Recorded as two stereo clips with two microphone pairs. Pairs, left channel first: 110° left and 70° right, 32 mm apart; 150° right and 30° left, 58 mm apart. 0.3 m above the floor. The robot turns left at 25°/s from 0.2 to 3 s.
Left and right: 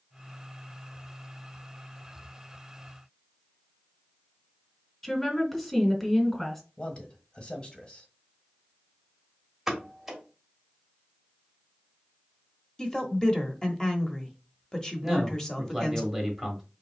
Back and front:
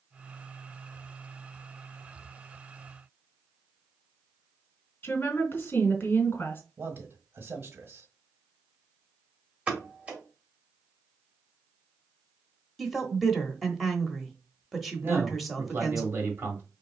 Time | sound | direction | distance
5.0 | a woman speaking | 175° right | 1.3 m
6.8 | a man speaking | 65° left | 1.3 m
9.7 | a pop | 10° left | 1.2 m
12.8 | a woman speaking | 125° left | 0.9 m
15.0 | a man speaking | 15° left | 1.5 m